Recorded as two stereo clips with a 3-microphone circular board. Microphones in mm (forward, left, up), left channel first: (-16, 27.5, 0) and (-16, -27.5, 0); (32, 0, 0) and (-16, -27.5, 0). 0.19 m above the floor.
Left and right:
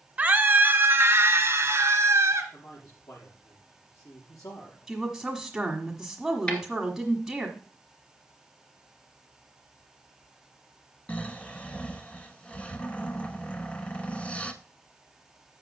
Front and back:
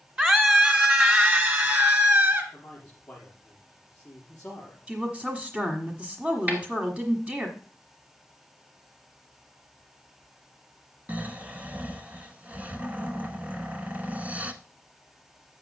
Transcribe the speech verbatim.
Her mind is quite okay. See, he saw her. She looked so stern that the slow little turtle didn't dare.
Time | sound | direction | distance
0.2 | a scream | 115° right | 1.4 m
2.5 | a man speaking | 105° left | 5.5 m
4.9 | a woman speaking | 165° right | 1.5 m
6.5 | a snare drum | 155° left | 2 m
11.1 | snoring | 150° left | 0.9 m